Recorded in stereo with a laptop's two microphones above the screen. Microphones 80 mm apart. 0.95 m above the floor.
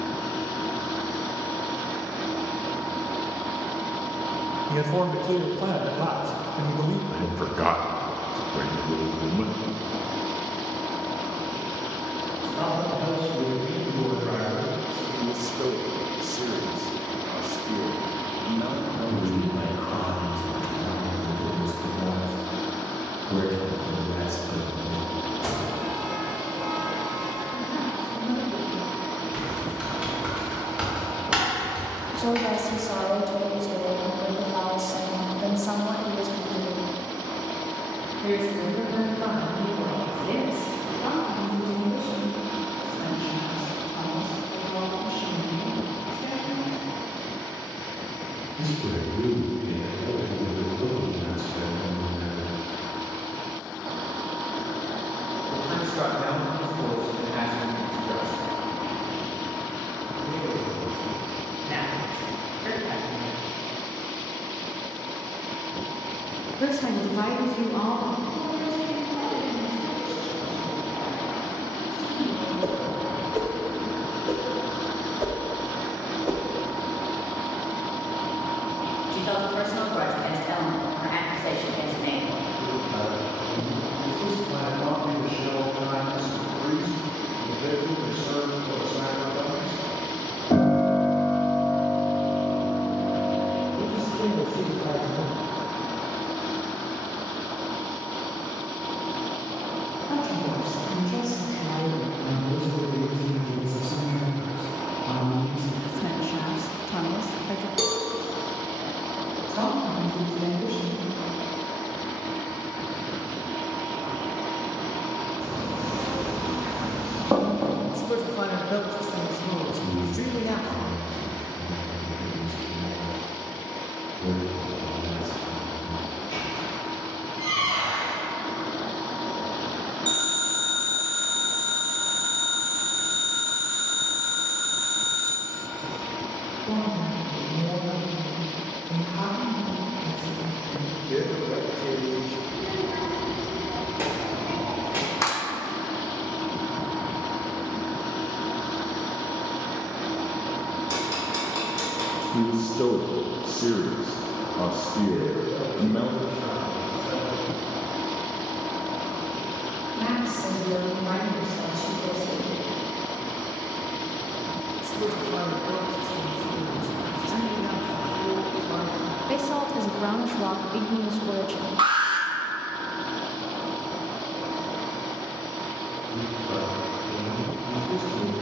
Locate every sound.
4.7 s a man speaking: 45° right (ahead or behind), 0.5 m
7.1 s a man speaking: 5° right (ahead or behind), 0.7 m
12.4 s a man speaking: 10° right (ahead or behind), 1.2 m
15.2 s a man speaking: 50° right (ahead or behind), 0.5 m
19.1 s a man speaking: 40° left (ahead or behind), 1.5 m
25.4 s an alarm: centre (ahead or behind), 1.6 m
27.5 s a woman speaking: 40° left (ahead or behind), 1.3 m
29.3 s typing on a keyboard: 15° right (ahead or behind), 1.2 m
32.2 s a woman speaking: centre (ahead or behind), 1.0 m
38.2 s a woman speaking: 35° right (ahead or behind), 1.1 m
41.0 s a woman speaking: 35° left (ahead or behind), 2.5 m
42.8 s a woman speaking: 60° left (ahead or behind), 1.5 m
48.6 s a man speaking: 50° right (ahead or behind), 2 m
55.5 s a man speaking: 20° right (ahead or behind), 1.2 m
60.1 s a man speaking: 75° left (ahead or behind), 2 m
61.6 s a man speaking: 20° right (ahead or behind), 0.9 m
66.6 s a woman speaking: 40° left (ahead or behind), 1.1 m
68.2 s a woman speaking: 5° right (ahead or behind), 1.8 m
72.6 s a whoosh: 35° right (ahead or behind), 0.5 m
79.1 s a woman speaking: 40° left (ahead or behind), 1.0 m
82.6 s a man speaking: 65° right (ahead or behind), 1.5 m
84.5 s a man speaking: 45° right (ahead or behind), 1.3 m
90.5 s a piano: 55° left (ahead or behind), 1.1 m
93.7 s a man speaking: 5° left (ahead or behind), 2 m
100.1 s a woman speaking: 55° left (ahead or behind), 1.3 m
102.2 s a man speaking: 55° left (ahead or behind), 1.7 m
105.8 s a woman speaking: 30° left (ahead or behind), 0.5 m
107.8 s a cowbell: 5° right (ahead or behind), 1.0 m
109.5 s a woman speaking: 40° right (ahead or behind), 1.8 m
115.4 s knocking: 35° right (ahead or behind), 1.3 m
117.9 s a man speaking: 45° left (ahead or behind), 0.8 m
119.8 s a man speaking: 55° right (ahead or behind), 1.5 m
126.1 s a squeak: 65° left (ahead or behind), 2.0 m
130.1 s a phone ringing: 15° left (ahead or behind), 1.0 m
136.7 s a woman speaking: 55° left (ahead or behind), 1.6 m
141.1 s a man speaking: centre (ahead or behind), 0.8 m
142.5 s a child speaking: 25° right (ahead or behind), 1.8 m
145.2 s a clap: 35° left (ahead or behind), 0.7 m
150.9 s ticking: 50° right (ahead or behind), 1.8 m
152.3 s a man speaking: 15° left (ahead or behind), 0.5 m
155.1 s a man speaking: 20° right (ahead or behind), 1.1 m
160.0 s a woman speaking: 10° left (ahead or behind), 1.6 m
164.8 s a man speaking: 45° right (ahead or behind), 0.6 m
169.3 s a woman speaking: 5° right (ahead or behind), 0.6 m
171.8 s an alarm: 80° right, 0.6 m
176.1 s a man speaking: 75° right (ahead or behind), 2 m